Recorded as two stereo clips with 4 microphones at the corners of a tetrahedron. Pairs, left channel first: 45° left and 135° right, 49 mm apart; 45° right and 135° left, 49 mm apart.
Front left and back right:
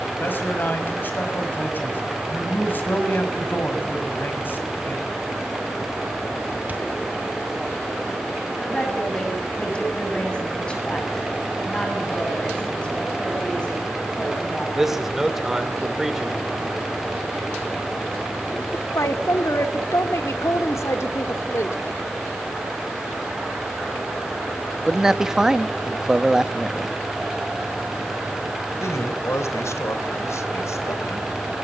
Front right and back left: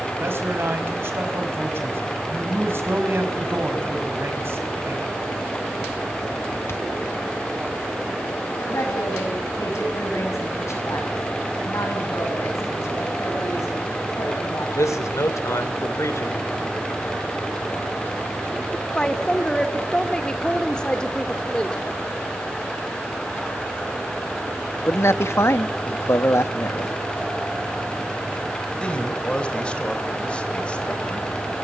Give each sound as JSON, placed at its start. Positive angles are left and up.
{"t": 0.2, "sound": "a man speaking", "azimuth_deg": 95, "distance_m": 4.5}
{"t": 6.7, "sound": "a thud", "azimuth_deg": -80, "distance_m": 2.0}
{"t": 8.6, "sound": "a woman speaking", "azimuth_deg": -25, "distance_m": 8.0}
{"t": 14.8, "sound": "a man speaking", "azimuth_deg": -50, "distance_m": 3.0}
{"t": 18.7, "sound": "a woman speaking", "azimuth_deg": 25, "distance_m": 2.0}
{"t": 24.9, "sound": "a man speaking", "azimuth_deg": -55, "distance_m": 1.0}
{"t": 28.8, "sound": "a man speaking", "azimuth_deg": 20, "distance_m": 3.0}